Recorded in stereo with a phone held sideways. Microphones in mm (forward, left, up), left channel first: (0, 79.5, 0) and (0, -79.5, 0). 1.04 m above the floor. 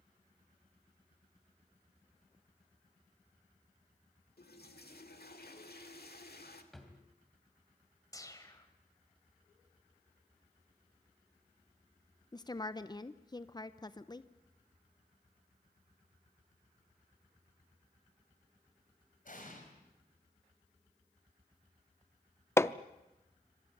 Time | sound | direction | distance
4.4 | a toilet flushing | 85° left | 1.8 m
6.7 | a drawer | centre (ahead or behind) | 2.5 m
8.1 | a whoosh | 20° left (ahead or behind) | 1.9 m
12.3 | a woman speaking | 25° left (ahead or behind) | 0.7 m
19.2 | an explosion | 60° left (ahead or behind) | 5.5 m
22.6 | hammering | 15° left (ahead or behind) | 0.5 m